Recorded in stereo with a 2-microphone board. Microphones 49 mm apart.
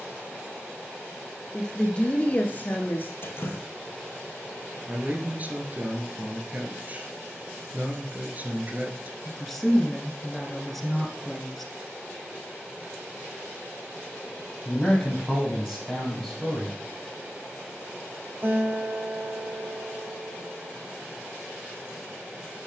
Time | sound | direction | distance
1.5 | a woman speaking | 10° left (ahead or behind) | 1.3 m
3.2 | dripping | 50° left (ahead or behind) | 1.3 m
4.9 | a man speaking | 35° right (ahead or behind) | 1.5 m
9.2 | a woman speaking | 5° left (ahead or behind) | 1.2 m
14.7 | a man speaking | 10° left (ahead or behind) | 4 m
18.4 | a guitar | 45° right (ahead or behind) | 2.5 m